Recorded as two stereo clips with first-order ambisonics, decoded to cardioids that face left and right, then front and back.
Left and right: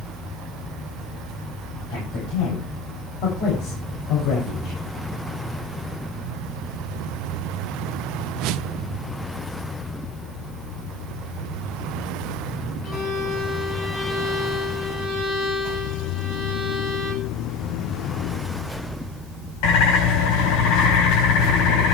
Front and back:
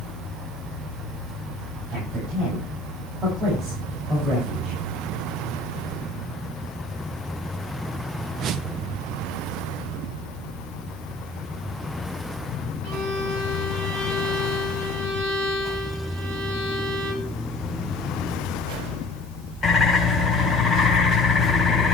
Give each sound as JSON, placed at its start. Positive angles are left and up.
{"t": 1.9, "sound": "a man speaking", "azimuth_deg": 120, "distance_m": 8.0}
{"t": 8.4, "sound": "a whoosh", "azimuth_deg": -125, "distance_m": 0.6}
{"t": 12.8, "sound": "a violin", "azimuth_deg": 145, "distance_m": 6.0}
{"t": 19.6, "sound": "a bird", "azimuth_deg": 80, "distance_m": 3.5}